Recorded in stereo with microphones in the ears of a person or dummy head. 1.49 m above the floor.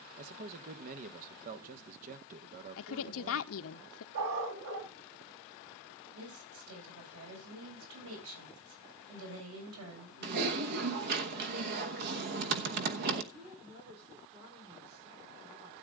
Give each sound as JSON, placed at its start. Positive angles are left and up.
{"t": 0.2, "sound": "a man speaking", "side_deg": -50, "distance_m": 1.1}
{"t": 2.8, "sound": "a woman speaking", "side_deg": 70, "distance_m": 0.9}
{"t": 4.1, "sound": "a dog barking", "side_deg": -75, "distance_m": 3.5}
{"t": 6.1, "sound": "a woman speaking", "side_deg": -85, "distance_m": 6.5}
{"t": 10.2, "sound": "typing on a keyboard", "side_deg": -55, "distance_m": 1.1}
{"t": 13.3, "sound": "a woman speaking", "side_deg": -40, "distance_m": 4.0}